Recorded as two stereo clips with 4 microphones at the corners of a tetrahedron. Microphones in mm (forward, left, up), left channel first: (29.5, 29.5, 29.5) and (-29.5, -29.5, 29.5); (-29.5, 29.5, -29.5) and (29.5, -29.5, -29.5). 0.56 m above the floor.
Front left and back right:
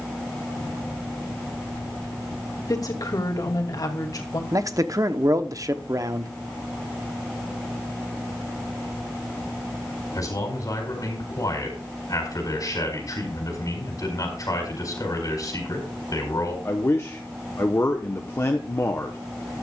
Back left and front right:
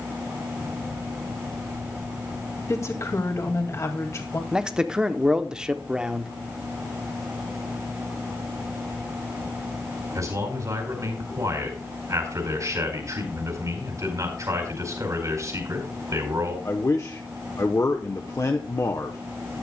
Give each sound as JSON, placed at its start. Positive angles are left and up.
{"t": 2.7, "sound": "a woman speaking", "azimuth_deg": 85, "distance_m": 2.5}
{"t": 4.5, "sound": "a man speaking", "azimuth_deg": -120, "distance_m": 0.8}
{"t": 10.2, "sound": "a man speaking", "azimuth_deg": 5, "distance_m": 4.5}
{"t": 16.6, "sound": "a man speaking", "azimuth_deg": 95, "distance_m": 1.0}